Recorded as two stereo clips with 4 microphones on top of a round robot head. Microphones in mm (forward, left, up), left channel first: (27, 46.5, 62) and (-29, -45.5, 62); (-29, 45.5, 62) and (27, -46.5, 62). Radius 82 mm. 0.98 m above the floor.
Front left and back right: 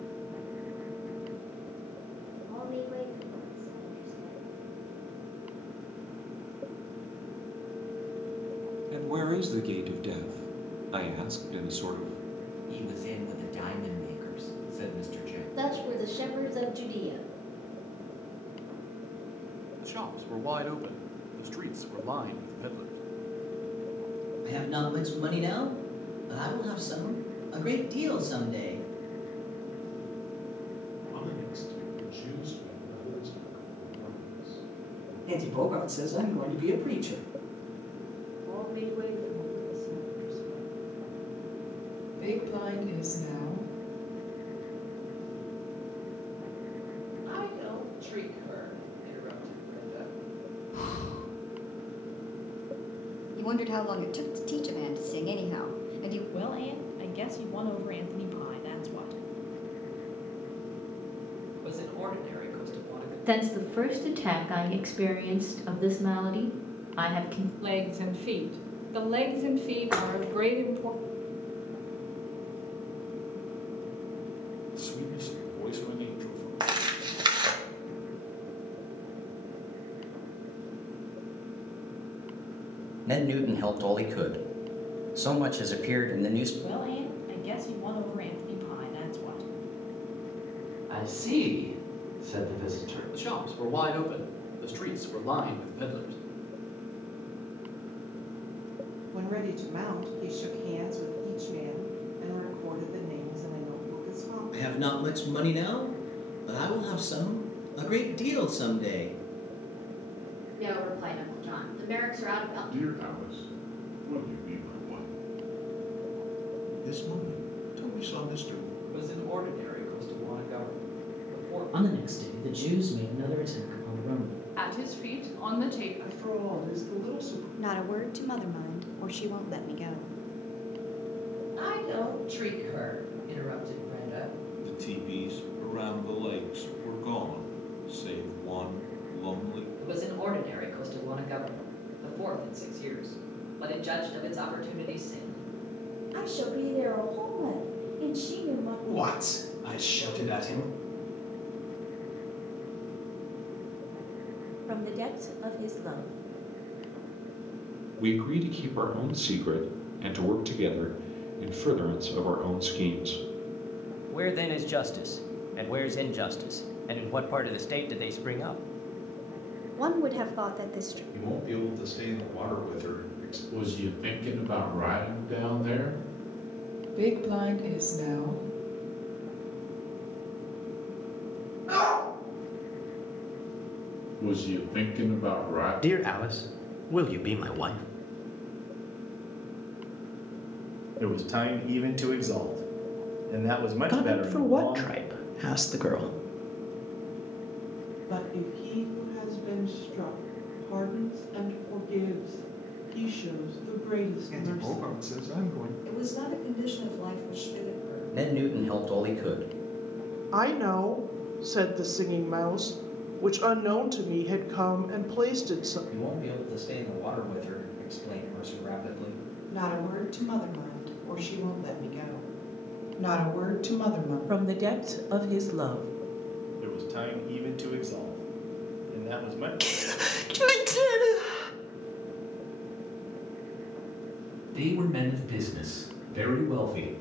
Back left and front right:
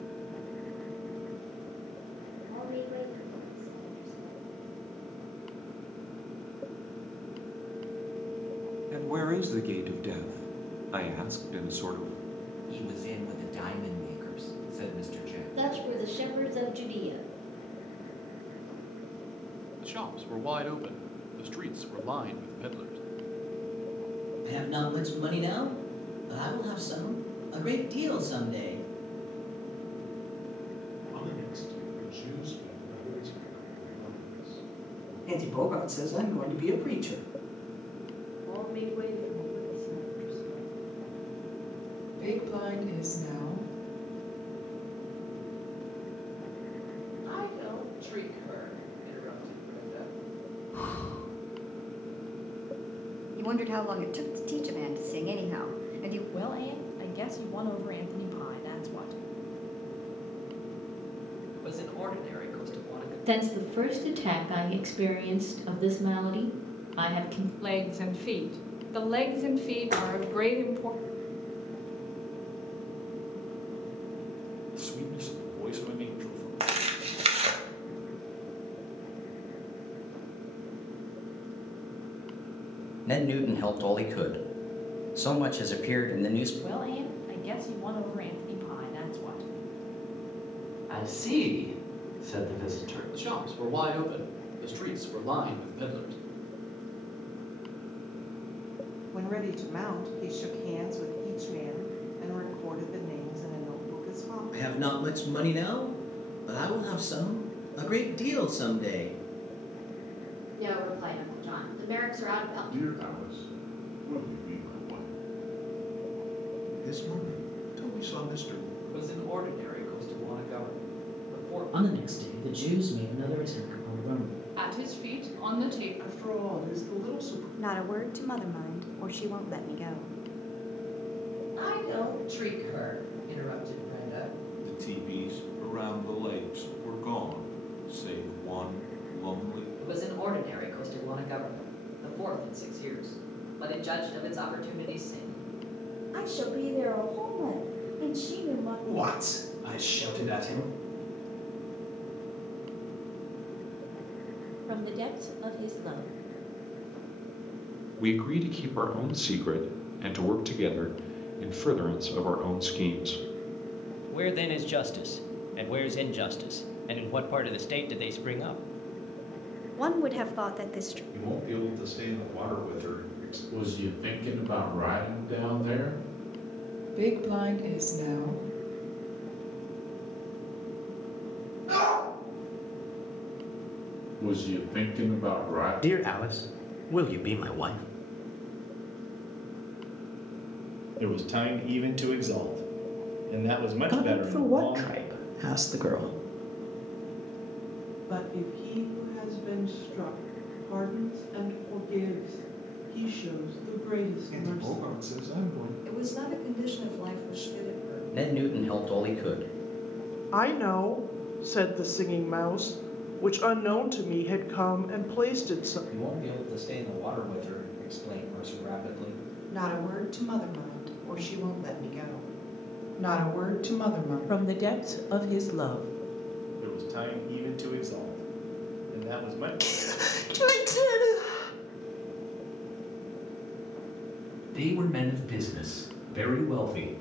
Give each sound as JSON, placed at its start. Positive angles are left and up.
{"t": 2.5, "sound": "a woman speaking", "azimuth_deg": -50, "distance_m": 1.7}
{"t": 8.9, "sound": "a man speaking", "azimuth_deg": -125, "distance_m": 0.9}
{"t": 12.7, "sound": "a man speaking", "azimuth_deg": 35, "distance_m": 2.5}
{"t": 15.6, "sound": "a woman speaking", "azimuth_deg": -65, "distance_m": 1.5}
{"t": 19.8, "sound": "a man speaking", "azimuth_deg": -120, "distance_m": 0.7}
{"t": 24.4, "sound": "a man speaking", "azimuth_deg": -85, "distance_m": 2.0}
{"t": 31.1, "sound": "a man speaking", "azimuth_deg": 25, "distance_m": 3.5}
{"t": 35.3, "sound": "a man speaking", "azimuth_deg": -145, "distance_m": 3.5}
{"t": 38.5, "sound": "a woman speaking", "azimuth_deg": -165, "distance_m": 1.0}
{"t": 42.2, "sound": "a woman speaking", "azimuth_deg": 30, "distance_m": 3.0}
{"t": 47.2, "sound": "a woman speaking", "azimuth_deg": -125, "distance_m": 3.0}
{"t": 50.7, "sound": "breathing", "azimuth_deg": 50, "distance_m": 0.5}
{"t": 53.4, "sound": "a woman speaking", "azimuth_deg": 15, "distance_m": 0.9}
{"t": 56.3, "sound": "a woman speaking", "azimuth_deg": 65, "distance_m": 0.9}
{"t": 61.5, "sound": "a man speaking", "azimuth_deg": -150, "distance_m": 1.9}
{"t": 63.3, "sound": "a woman speaking", "azimuth_deg": -45, "distance_m": 1.5}
{"t": 67.6, "sound": "a woman speaking", "azimuth_deg": -150, "distance_m": 1.1}
{"t": 69.9, "sound": "a splash", "azimuth_deg": -40, "distance_m": 0.8}
{"t": 74.7, "sound": "a man speaking", "azimuth_deg": 20, "distance_m": 1.3}
{"t": 76.6, "sound": "tearing paper", "azimuth_deg": -75, "distance_m": 0.9}
{"t": 83.1, "sound": "a man speaking", "azimuth_deg": -175, "distance_m": 1.1}
{"t": 86.6, "sound": "a woman speaking", "azimuth_deg": 45, "distance_m": 1.6}
{"t": 90.9, "sound": "a woman speaking", "azimuth_deg": -145, "distance_m": 3.0}
{"t": 93.1, "sound": "a man speaking", "azimuth_deg": -10, "distance_m": 1.7}
{"t": 99.1, "sound": "a woman speaking", "azimuth_deg": -145, "distance_m": 0.8}
{"t": 104.5, "sound": "a man speaking", "azimuth_deg": 55, "distance_m": 1.8}
{"t": 110.6, "sound": "a woman speaking", "azimuth_deg": -110, "distance_m": 3.5}
{"t": 112.7, "sound": "a man speaking", "azimuth_deg": -110, "distance_m": 0.8}
{"t": 116.8, "sound": "a man speaking", "azimuth_deg": 60, "distance_m": 1.4}
{"t": 118.8, "sound": "a man speaking", "azimuth_deg": -130, "distance_m": 2.5}
{"t": 121.7, "sound": "a man speaking", "azimuth_deg": -90, "distance_m": 0.9}
{"t": 124.6, "sound": "a woman speaking", "azimuth_deg": -15, "distance_m": 1.4}
{"t": 126.0, "sound": "a woman speaking", "azimuth_deg": -150, "distance_m": 2.5}
{"t": 127.6, "sound": "a woman speaking", "azimuth_deg": 50, "distance_m": 0.7}
{"t": 131.6, "sound": "a woman speaking", "azimuth_deg": -115, "distance_m": 3.5}
{"t": 134.6, "sound": "a man speaking", "azimuth_deg": 55, "distance_m": 1.3}
{"t": 139.8, "sound": "a man speaking", "azimuth_deg": -120, "distance_m": 3.0}
{"t": 146.1, "sound": "a woman speaking", "azimuth_deg": -120, "distance_m": 0.9}
{"t": 148.8, "sound": "a man speaking", "azimuth_deg": 5, "distance_m": 3.0}
{"t": 154.7, "sound": "a woman speaking", "azimuth_deg": -70, "distance_m": 1.0}
{"t": 158.0, "sound": "a man speaking", "azimuth_deg": -145, "distance_m": 1.1}
{"t": 164.1, "sound": "a man speaking", "azimuth_deg": 125, "distance_m": 0.6}
{"t": 169.8, "sound": "a woman speaking", "azimuth_deg": -145, "distance_m": 0.7}
{"t": 171.1, "sound": "a man speaking", "azimuth_deg": 15, "distance_m": 2.5}
{"t": 173.5, "sound": "a man speaking", "azimuth_deg": -100, "distance_m": 3.0}
{"t": 177.0, "sound": "a woman speaking", "azimuth_deg": -85, "distance_m": 1.4}
{"t": 181.7, "sound": "a shout", "azimuth_deg": -45, "distance_m": 2.0}
{"t": 184.2, "sound": "a man speaking", "azimuth_deg": 35, "distance_m": 3.5}
{"t": 185.8, "sound": "a man speaking", "azimuth_deg": 105, "distance_m": 0.7}
{"t": 191.0, "sound": "a man speaking", "azimuth_deg": -55, "distance_m": 1.1}
{"t": 193.9, "sound": "a woman speaking", "azimuth_deg": -25, "distance_m": 0.8}
{"t": 198.1, "sound": "a woman speaking", "azimuth_deg": 40, "distance_m": 3.0}
{"t": 204.3, "sound": "a man speaking", "azimuth_deg": -40, "distance_m": 0.7}
{"t": 205.8, "sound": "a woman speaking", "azimuth_deg": 30, "distance_m": 1.9}
{"t": 208.1, "sound": "a man speaking", "azimuth_deg": -170, "distance_m": 1.0}
{"t": 210.3, "sound": "a woman speaking", "azimuth_deg": -170, "distance_m": 0.7}
{"t": 215.9, "sound": "a man speaking", "azimuth_deg": 45, "distance_m": 3.5}
{"t": 219.5, "sound": "a woman speaking", "azimuth_deg": 35, "distance_m": 1.9}
{"t": 223.0, "sound": "a woman speaking", "azimuth_deg": 45, "distance_m": 1.3}
{"t": 224.3, "sound": "a woman speaking", "azimuth_deg": 180, "distance_m": 0.8}
{"t": 226.6, "sound": "a man speaking", "azimuth_deg": -115, "distance_m": 1.0}
{"t": 229.6, "sound": "a sneeze", "azimuth_deg": 155, "distance_m": 0.8}
{"t": 234.5, "sound": "a man speaking", "azimuth_deg": -140, "distance_m": 3.0}